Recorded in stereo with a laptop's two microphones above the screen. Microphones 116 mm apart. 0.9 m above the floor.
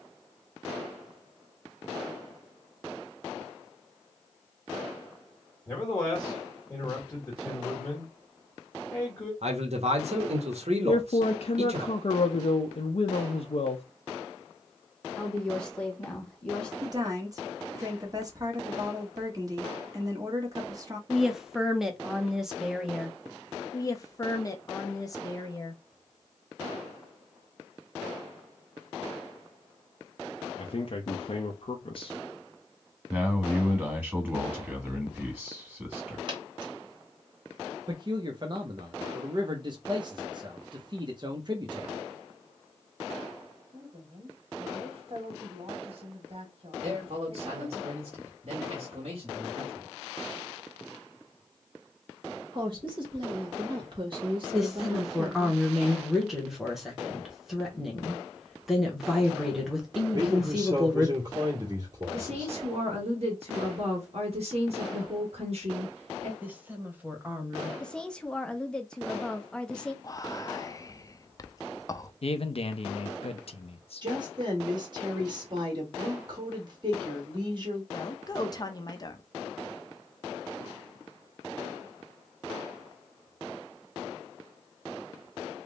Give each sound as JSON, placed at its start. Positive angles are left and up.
{"t": 5.7, "sound": "a man speaking", "side_deg": 25, "distance_m": 1.2}
{"t": 9.4, "sound": "a man speaking", "side_deg": -65, "distance_m": 0.9}
{"t": 10.8, "sound": "a man speaking", "side_deg": 60, "distance_m": 0.6}
{"t": 15.2, "sound": "a woman speaking", "side_deg": 5, "distance_m": 0.9}
{"t": 16.8, "sound": "a woman speaking", "side_deg": -30, "distance_m": 1.2}
{"t": 21.1, "sound": "a woman speaking", "side_deg": -5, "distance_m": 0.7}
{"t": 23.7, "sound": "a woman speaking", "side_deg": 30, "distance_m": 0.6}
{"t": 30.6, "sound": "a man speaking", "side_deg": 45, "distance_m": 0.6}
{"t": 33.1, "sound": "a man speaking", "side_deg": -15, "distance_m": 2.0}
{"t": 36.3, "sound": "a dropped coin", "side_deg": -45, "distance_m": 1.2}
{"t": 37.9, "sound": "a man speaking", "side_deg": -40, "distance_m": 0.5}
{"t": 43.7, "sound": "a woman speaking", "side_deg": -50, "distance_m": 1.7}
{"t": 46.8, "sound": "a man speaking", "side_deg": -50, "distance_m": 1.5}
{"t": 52.5, "sound": "a woman speaking", "side_deg": -45, "distance_m": 1.3}
{"t": 54.5, "sound": "a woman speaking", "side_deg": -5, "distance_m": 0.8}
{"t": 60.1, "sound": "a man speaking", "side_deg": -35, "distance_m": 1.5}
{"t": 62.1, "sound": "a woman speaking", "side_deg": -60, "distance_m": 1.7}
{"t": 66.4, "sound": "a woman speaking", "side_deg": -15, "distance_m": 0.9}
{"t": 67.8, "sound": "a woman speaking", "side_deg": 5, "distance_m": 0.7}
{"t": 70.0, "sound": "whispering", "side_deg": 30, "distance_m": 0.5}
{"t": 72.2, "sound": "a man speaking", "side_deg": 55, "distance_m": 0.5}
{"t": 74.0, "sound": "a woman speaking", "side_deg": -40, "distance_m": 1.7}
{"t": 77.9, "sound": "a woman speaking", "side_deg": 35, "distance_m": 0.7}